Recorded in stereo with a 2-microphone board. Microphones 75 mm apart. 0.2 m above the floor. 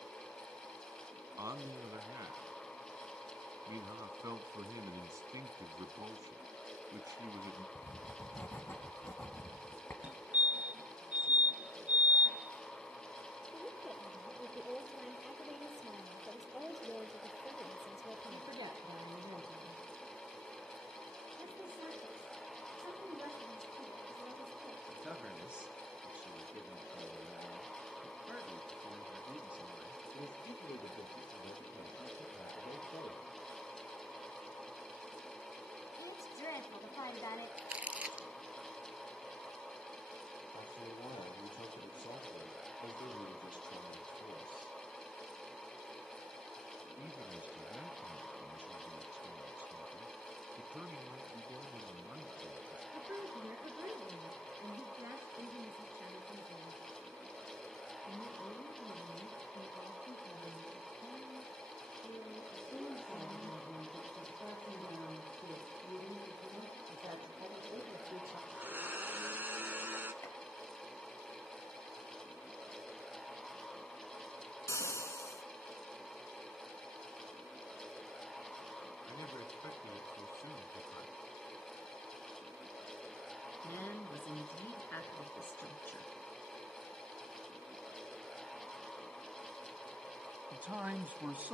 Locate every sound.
1.4 s a man speaking: 45° right (ahead or behind), 1.5 m
7.8 s writing: 25° left (ahead or behind), 2 m
10.0 s a fire alarm: 20° right (ahead or behind), 2 m
13.5 s a woman speaking: centre (ahead or behind), 4.5 m
18.3 s a woman speaking: 65° right (ahead or behind), 4 m
21.4 s a woman speaking: 15° right (ahead or behind), 10 m
24.9 s a man speaking: 15° right (ahead or behind), 3 m
30.1 s a man speaking: 55° left (ahead or behind), 5.5 m
36.0 s a woman speaking: 40° left (ahead or behind), 1.9 m
37.6 s crumpling: 15° right (ahead or behind), 1.1 m
40.5 s a man speaking: 75° left (ahead or behind), 5.5 m
47.0 s a man speaking: 20° right (ahead or behind), 1.8 m
52.9 s a woman speaking: 35° right (ahead or behind), 3.5 m
58.1 s a woman speaking: 15° left (ahead or behind), 6 m
62.5 s a woman speaking: 20° left (ahead or behind), 8.5 m
66.9 s a man speaking: 35° right (ahead or behind), 8 m
68.5 s a blender: 25° right (ahead or behind), 1.2 m
70.2 s chopping: 35° left (ahead or behind), 3 m
74.7 s frying: 35° left (ahead or behind), 1.8 m
79.1 s a man speaking: 40° left (ahead or behind), 1.3 m
83.6 s a woman speaking: 30° left (ahead or behind), 2.5 m
90.5 s a man speaking: 20° right (ahead or behind), 1.0 m